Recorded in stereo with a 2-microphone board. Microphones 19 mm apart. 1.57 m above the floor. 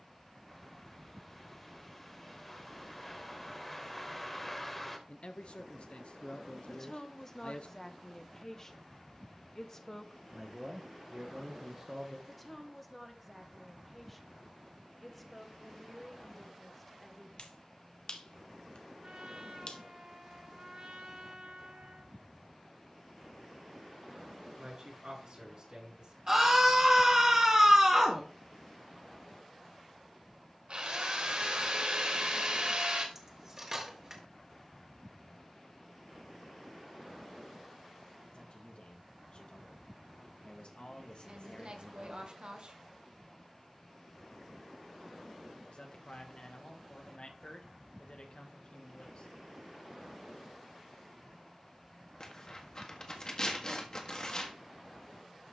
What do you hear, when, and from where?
0.5 s a bird: 5° left (ahead or behind), 1.4 m
5.1 s a man speaking: 65° left (ahead or behind), 0.6 m
6.7 s a woman speaking: 15° left (ahead or behind), 1.2 m
10.3 s a man speaking: 35° right (ahead or behind), 1.5 m
12.3 s a woman speaking: 5° right (ahead or behind), 1.3 m
17.4 s a finger snap: 60° left (ahead or behind), 1.4 m
19.0 s a trumpet: 75° right (ahead or behind), 6 m
24.6 s a man speaking: 55° right (ahead or behind), 5 m
26.3 s a scream: 50° right (ahead or behind), 2 m
30.7 s a drill: 60° right (ahead or behind), 3 m
33.1 s cutlery clinking: 35° right (ahead or behind), 2 m
38.3 s a man speaking: 70° left (ahead or behind), 1.8 m
41.3 s a woman speaking: 65° right (ahead or behind), 1.6 m
45.7 s a man speaking: 75° left (ahead or behind), 1.9 m
52.2 s tearing paper: 30° left (ahead or behind), 1.7 m